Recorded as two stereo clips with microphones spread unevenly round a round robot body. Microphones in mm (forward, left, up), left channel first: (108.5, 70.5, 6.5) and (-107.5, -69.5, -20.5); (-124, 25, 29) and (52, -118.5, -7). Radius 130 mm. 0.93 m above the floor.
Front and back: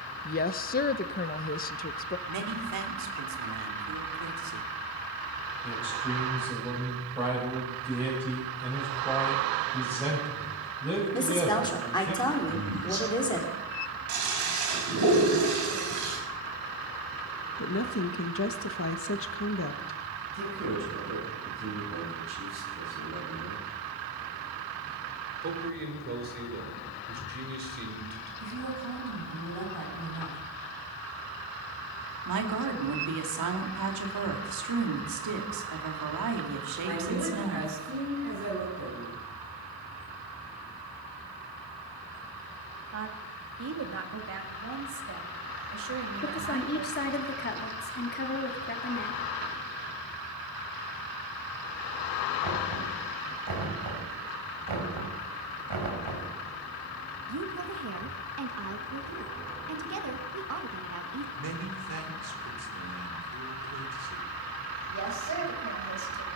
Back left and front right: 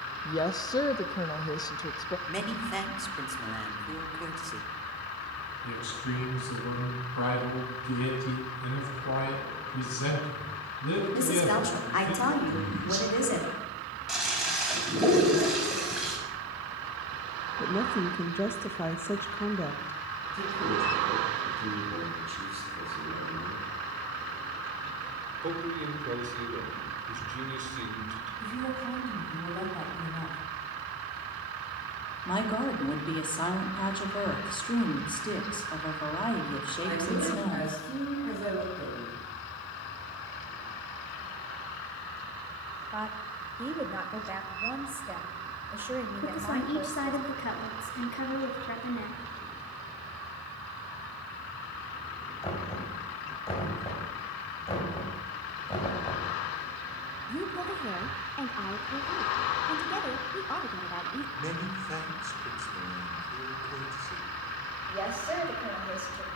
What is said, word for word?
Yes, sir, the Colonel hastened to express. Many thanks, Prince Milan, for your courtesy. He exchanged the unbridled gaiety and his quiet resentment. Missus Belcher, I tell you, what it isn't. But nothing can justify such conduct. Hopefully and closely alone, his genius seemed. If you are kind to me, you will let that be enough. My garden would be a silent patch of earth strewn with sticks of a variety of shapes and smells. As soon as I looked at it. But he would not go back one step, assuring me that my on each side of the cutlets and cover with peppermint. You pull the hair, and I pull the hair, and together we ought to get it out easy. Many thanks, Prince Milan, for your courtesy. Yes, sir, the Colonel hastened to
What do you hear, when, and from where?
0.2 s a woman speaking: 65° left, 0.5 m
2.3 s a man speaking: 125° right, 2.5 m
5.6 s a man speaking: 130° left, 5.5 m
11.1 s a woman speaking: 110° left, 2.5 m
12.5 s a man speaking: 70° right, 9 m
14.1 s a toilet flushing: 130° right, 5.5 m
17.6 s a woman speaking: 55° left, 1.0 m
20.3 s a man speaking: 105° right, 8.5 m
25.4 s a man speaking: 95° right, 3.5 m
28.4 s a woman speaking: 135° right, 7 m
32.2 s a woman speaking: 145° right, 2.5 m
36.8 s a man speaking: 105° right, 9 m
42.9 s a woman speaking: 115° right, 2 m
46.2 s a woman speaking: 90° left, 1.8 m
52.4 s knocking: 155° right, 3.5 m
57.3 s a woman speaking: 135° right, 1.3 m
61.4 s a man speaking: 115° right, 3 m
64.9 s a woman speaking: 125° right, 4.5 m